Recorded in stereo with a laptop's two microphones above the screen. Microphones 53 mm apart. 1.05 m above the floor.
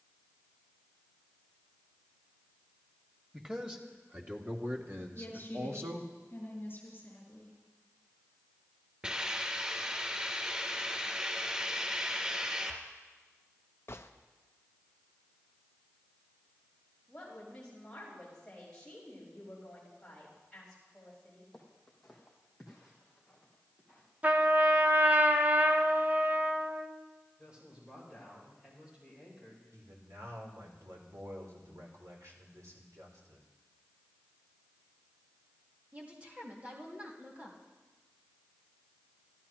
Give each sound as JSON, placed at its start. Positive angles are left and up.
{"t": 3.3, "sound": "a man speaking", "side_deg": -15, "distance_m": 2.0}
{"t": 5.2, "sound": "a woman speaking", "side_deg": 40, "distance_m": 5.5}
{"t": 9.0, "sound": "a hiss", "side_deg": -20, "distance_m": 3.0}
{"t": 13.9, "sound": "a gunshot", "side_deg": 50, "distance_m": 0.6}
{"t": 17.1, "sound": "a woman speaking", "side_deg": 15, "distance_m": 5.0}
{"t": 21.5, "sound": "footsteps", "side_deg": 5, "distance_m": 2.5}
{"t": 24.2, "sound": "a trumpet", "side_deg": -35, "distance_m": 0.8}
{"t": 27.4, "sound": "a man speaking", "side_deg": -15, "distance_m": 3.5}
{"t": 29.7, "sound": "a man speaking", "side_deg": -80, "distance_m": 3.5}
{"t": 35.9, "sound": "a woman speaking", "side_deg": -30, "distance_m": 2.0}